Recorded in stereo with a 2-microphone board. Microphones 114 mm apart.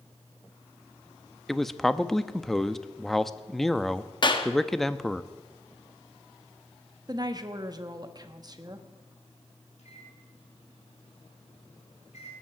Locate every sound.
1.5 s a man speaking: 5° left (ahead or behind), 0.6 m
4.2 s a clap: 45° left (ahead or behind), 1.2 m
7.1 s a woman speaking: 35° right (ahead or behind), 1.2 m
9.8 s a microwave: 75° left (ahead or behind), 4.5 m